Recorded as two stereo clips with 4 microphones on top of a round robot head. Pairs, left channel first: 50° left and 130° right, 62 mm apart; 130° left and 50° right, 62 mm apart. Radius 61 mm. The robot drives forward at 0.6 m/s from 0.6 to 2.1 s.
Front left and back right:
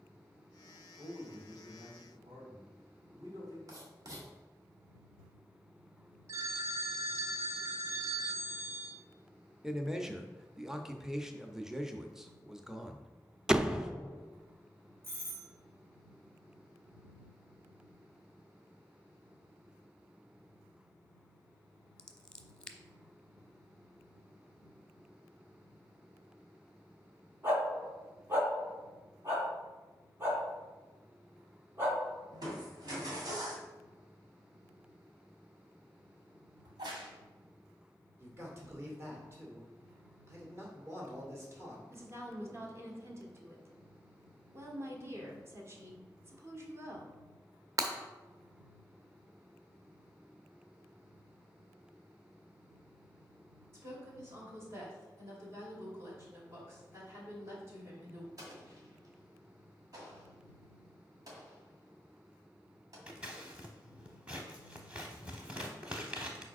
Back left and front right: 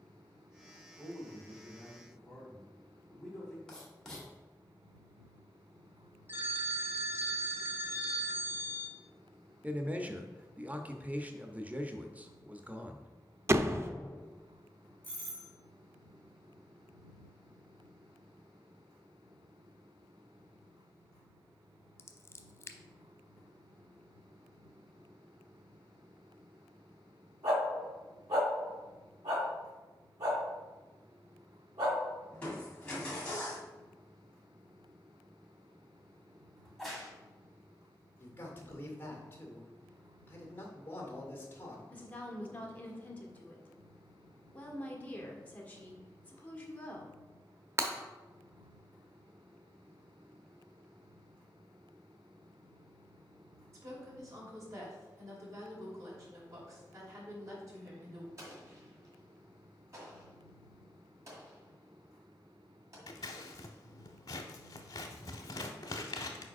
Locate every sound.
1.0 s a man speaking: 140° right, 3 m; by 3.6 s 145° right, 3.5 m
3.7 s writing: 150° right, 1.8 m
6.3 s a phone ringing: 100° right, 0.9 m
9.6 s a man speaking: 60° right, 0.7 m
13.5 s a door slam: 55° right, 0.6 m
15.0 s a doorbell: 170° right, 3 m
22.0 s scissors: 120° left, 0.8 m
27.4 s a dog barking: 75° right, 2 m
32.3 s crushing: 155° right, 1.9 m
36.6 s a crack: 140° right, 1.5 m
38.2 s a man speaking: 170° right, 2 m
41.9 s a woman speaking: 165° right, 1.5 m
47.8 s breaking glass: 95° right, 0.8 m
53.7 s a woman speaking: 85° right, 3 m
58.4 s an explosion: 95° right, 1.9 m
63.1 s scissors: 155° left, 0.5 m